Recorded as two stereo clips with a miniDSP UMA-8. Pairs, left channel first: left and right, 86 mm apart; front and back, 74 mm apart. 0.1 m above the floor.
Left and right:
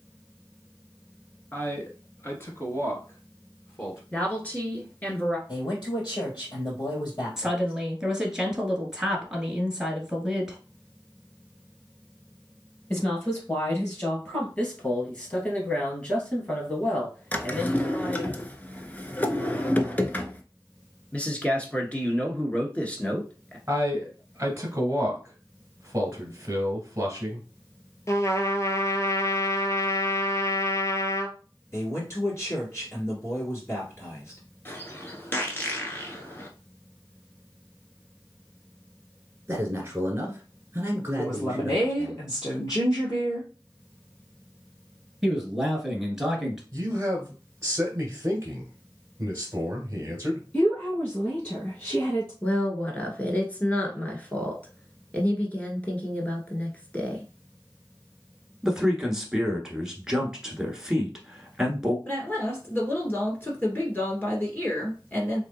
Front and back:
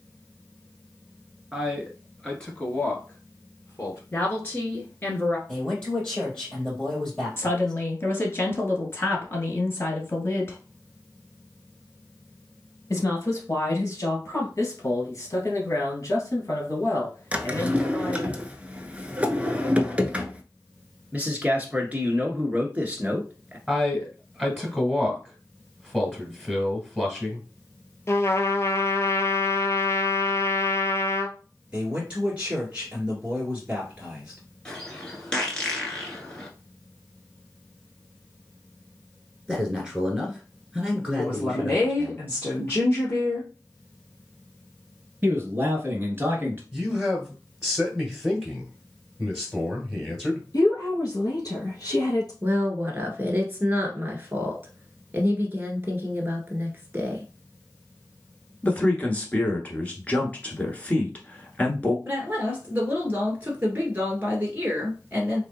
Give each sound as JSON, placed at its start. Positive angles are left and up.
{"t": 1.5, "sound": "a man speaking", "azimuth_deg": 115, "distance_m": 1.3}
{"t": 4.1, "sound": "a woman speaking", "azimuth_deg": 35, "distance_m": 1.5}
{"t": 5.5, "sound": "a man speaking", "azimuth_deg": 70, "distance_m": 3.0}
{"t": 7.4, "sound": "a woman speaking", "azimuth_deg": -15, "distance_m": 1.4}
{"t": 12.9, "sound": "a woman speaking", "azimuth_deg": 35, "distance_m": 2.5}
{"t": 14.6, "sound": "a man speaking", "azimuth_deg": 25, "distance_m": 2.0}
{"t": 17.3, "sound": "a drawer", "azimuth_deg": 135, "distance_m": 0.6}
{"t": 21.1, "sound": "a man speaking", "azimuth_deg": 145, "distance_m": 1.1}
{"t": 23.7, "sound": "a man speaking", "azimuth_deg": -80, "distance_m": 1.7}
{"t": 28.1, "sound": "a trumpet", "azimuth_deg": 45, "distance_m": 0.6}
{"t": 31.7, "sound": "a man speaking", "azimuth_deg": 115, "distance_m": 2.0}
{"t": 34.6, "sound": "a bird", "azimuth_deg": 65, "distance_m": 1.3}
{"t": 39.5, "sound": "a man speaking", "azimuth_deg": -115, "distance_m": 1.6}
{"t": 41.2, "sound": "a woman speaking", "azimuth_deg": 55, "distance_m": 2.0}
{"t": 45.2, "sound": "a man speaking", "azimuth_deg": -175, "distance_m": 1.4}
{"t": 46.7, "sound": "a man speaking", "azimuth_deg": -90, "distance_m": 1.4}
{"t": 50.5, "sound": "a woman speaking", "azimuth_deg": 30, "distance_m": 2.5}
{"t": 52.4, "sound": "a woman speaking", "azimuth_deg": 150, "distance_m": 1.2}
{"t": 58.6, "sound": "a man speaking", "azimuth_deg": -20, "distance_m": 1.2}
{"t": 62.0, "sound": "a woman speaking", "azimuth_deg": 135, "distance_m": 1.9}